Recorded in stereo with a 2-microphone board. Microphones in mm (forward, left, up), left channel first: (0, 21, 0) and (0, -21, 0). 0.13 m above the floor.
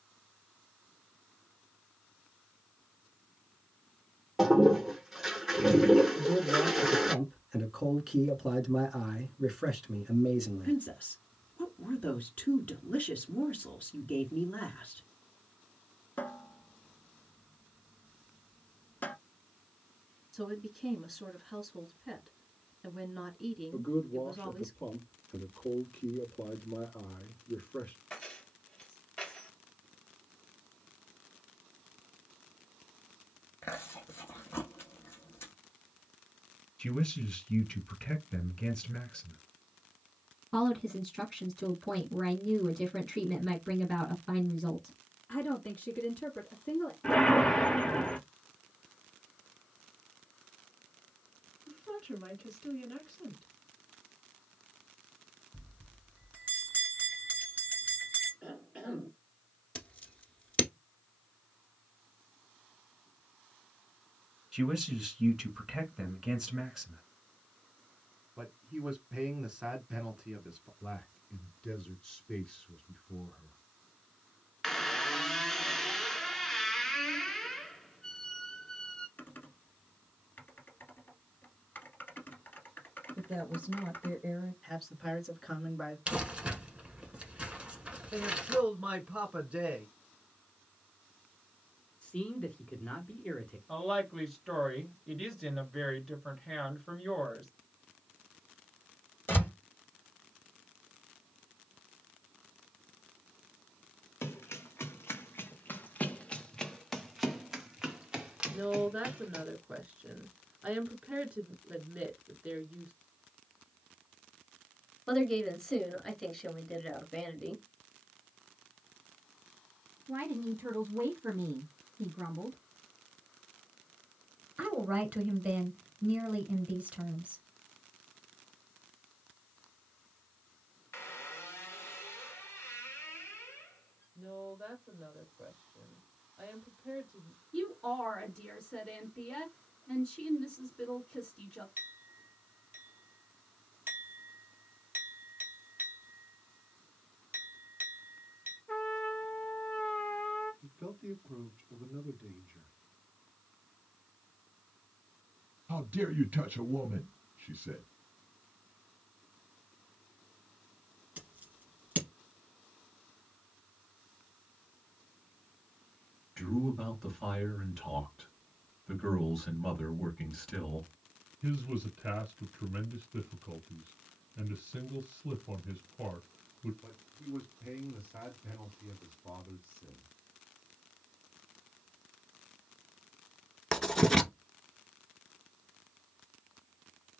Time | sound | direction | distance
4.4 | a toilet flushing | 5° right (ahead or behind) | 0.6 m
6.2 | a man speaking | centre (ahead or behind) | 1.2 m
10.6 | a woman speaking | 40° left (ahead or behind) | 1.4 m
16.2 | a cupboard door | 40° left (ahead or behind) | 0.5 m
20.3 | a woman speaking | centre (ahead or behind) | 1.3 m
23.7 | a man speaking | 40° left (ahead or behind) | 1.3 m
28.1 | keys jangling | 25° left (ahead or behind) | 1.2 m
33.6 | chewing | 85° left | 0.9 m
36.8 | a man speaking | 15° left (ahead or behind) | 1.6 m
40.5 | a woman speaking | centre (ahead or behind) | 2 m
45.3 | a woman speaking | 35° left (ahead or behind) | 1.3 m
47.0 | a whoosh | 25° left (ahead or behind) | 0.8 m
51.7 | a woman speaking | 5° right (ahead or behind) | 1.6 m
55.5 | a bell | 40° right (ahead or behind) | 2 m
58.4 | a cough | 15° right (ahead or behind) | 2.0 m
59.8 | scissors | 35° left (ahead or behind) | 1.0 m
64.5 | a man speaking | 10° right (ahead or behind) | 1.1 m
68.4 | a man speaking | 15° right (ahead or behind) | 1.0 m
70.8 | a man speaking | 25° left (ahead or behind) | 1.7 m
74.6 | a squeak | 10° left (ahead or behind) | 0.6 m
79.2 | typing on a keyboard | 55° left (ahead or behind) | 1.6 m
83.2 | a woman speaking | 30° right (ahead or behind) | 1.8 m
84.6 | a man speaking | 5° left (ahead or behind) | 1.2 m
86.1 | crumpling | 20° right (ahead or behind) | 1.1 m
88.1 | a man speaking | 25° right (ahead or behind) | 1.1 m
92.0 | a man speaking | 30° left (ahead or behind) | 1.4 m
93.7 | a woman speaking | 5° left (ahead or behind) | 1.9 m
99.3 | a door slam | 55° left (ahead or behind) | 1.6 m
104.2 | running footsteps | 85° left | 1.2 m
108.5 | a woman speaking | 25° right (ahead or behind) | 1.2 m
115.1 | a woman speaking | 10° left (ahead or behind) | 1.3 m
120.1 | a woman speaking | 50° right (ahead or behind) | 1.7 m
124.6 | a woman speaking | 30° right (ahead or behind) | 1.4 m
130.9 | a squeak | 80° left | 1.2 m
134.2 | a woman speaking | 20° right (ahead or behind) | 2.5 m
137.5 | a woman speaking | 10° left (ahead or behind) | 1.8 m
141.8 | a clink | 50° right (ahead or behind) | 1.7 m
148.7 | a trumpet | 30° left (ahead or behind) | 1.0 m
150.6 | a man speaking | 15° right (ahead or behind) | 1.7 m
155.7 | a man speaking | 35° right (ahead or behind) | 2.5 m
161.2 | scissors | 35° right (ahead or behind) | 1.8 m
166.4 | a man speaking | 5° left (ahead or behind) | 2 m
171.4 | a man speaking | 30° right (ahead or behind) | 2.5 m
176.8 | a man speaking | 30° right (ahead or behind) | 2 m
183.7 | writing | 15° left (ahead or behind) | 0.6 m